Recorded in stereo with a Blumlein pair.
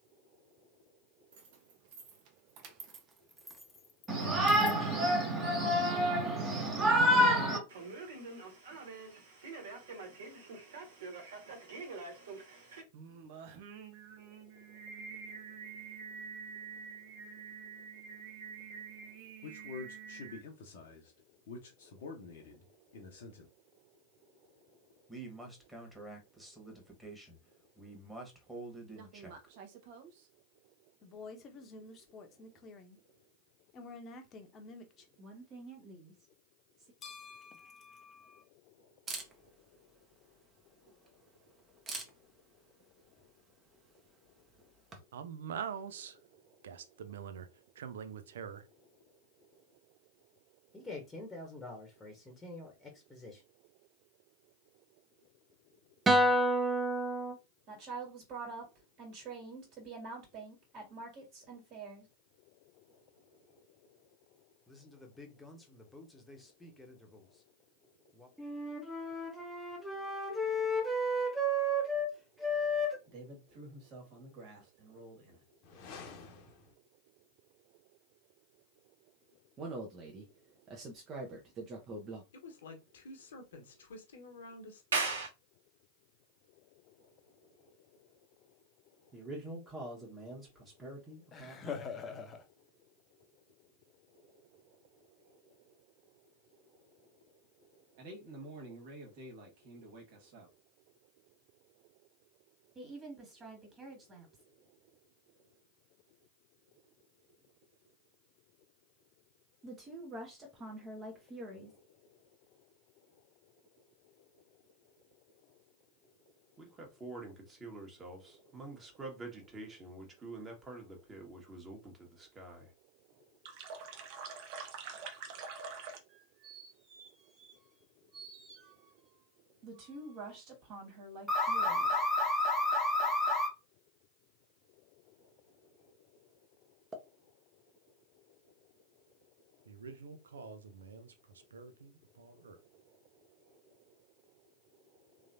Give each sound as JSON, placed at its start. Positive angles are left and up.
{"t": 1.3, "sound": "keys jangling", "azimuth_deg": -55, "distance_m": 1.4}
{"t": 4.1, "sound": "a shout", "azimuth_deg": -15, "distance_m": 2.0}
{"t": 7.7, "sound": "a man speaking", "azimuth_deg": -60, "distance_m": 1.6}
{"t": 12.9, "sound": "singing", "azimuth_deg": -50, "distance_m": 0.6}
{"t": 19.4, "sound": "a man speaking", "azimuth_deg": 55, "distance_m": 0.9}
{"t": 25.1, "sound": "a man speaking", "azimuth_deg": -5, "distance_m": 1.5}
{"t": 28.9, "sound": "a woman speaking", "azimuth_deg": -50, "distance_m": 1.1}
{"t": 31.0, "sound": "a woman speaking", "azimuth_deg": 30, "distance_m": 1.0}
{"t": 35.2, "sound": "a woman speaking", "azimuth_deg": -30, "distance_m": 1.2}
{"t": 37.0, "sound": "a bell", "azimuth_deg": 25, "distance_m": 0.7}
{"t": 39.1, "sound": "a camera shutter", "azimuth_deg": -20, "distance_m": 1.0}
{"t": 45.1, "sound": "a man speaking", "azimuth_deg": -60, "distance_m": 0.5}
{"t": 50.7, "sound": "a man speaking", "azimuth_deg": 10, "distance_m": 1.2}
{"t": 56.1, "sound": "a guitar", "azimuth_deg": -15, "distance_m": 0.6}
{"t": 57.7, "sound": "a woman speaking", "azimuth_deg": -40, "distance_m": 1.7}
{"t": 64.7, "sound": "a man speaking", "azimuth_deg": 5, "distance_m": 1.1}
{"t": 68.4, "sound": "a flute", "azimuth_deg": -10, "distance_m": 1.0}
{"t": 73.1, "sound": "a man speaking", "azimuth_deg": -40, "distance_m": 1.7}
{"t": 75.6, "sound": "a whoosh", "azimuth_deg": 45, "distance_m": 1.0}
{"t": 79.6, "sound": "a man speaking", "azimuth_deg": -30, "distance_m": 0.9}
{"t": 82.3, "sound": "a woman speaking", "azimuth_deg": 60, "distance_m": 1.1}
{"t": 84.9, "sound": "a clap", "azimuth_deg": -65, "distance_m": 1.4}
{"t": 89.1, "sound": "a man speaking", "azimuth_deg": -15, "distance_m": 1.3}
{"t": 91.3, "sound": "laughter", "azimuth_deg": 25, "distance_m": 0.9}
{"t": 98.0, "sound": "a man speaking", "azimuth_deg": -50, "distance_m": 1.7}
{"t": 102.8, "sound": "a woman speaking", "azimuth_deg": -20, "distance_m": 2.0}
{"t": 109.6, "sound": "a woman speaking", "azimuth_deg": -20, "distance_m": 0.9}
{"t": 116.6, "sound": "a man speaking", "azimuth_deg": -20, "distance_m": 1.4}
{"t": 123.5, "sound": "a running tap", "azimuth_deg": -45, "distance_m": 0.7}
{"t": 126.1, "sound": "a squeak", "azimuth_deg": -30, "distance_m": 1.1}
{"t": 129.6, "sound": "a woman speaking", "azimuth_deg": -45, "distance_m": 1.8}
{"t": 131.3, "sound": "an alarm", "azimuth_deg": 5, "distance_m": 1.1}
{"t": 136.9, "sound": "a pop", "azimuth_deg": -15, "distance_m": 0.9}
{"t": 139.7, "sound": "a man speaking", "azimuth_deg": -70, "distance_m": 0.7}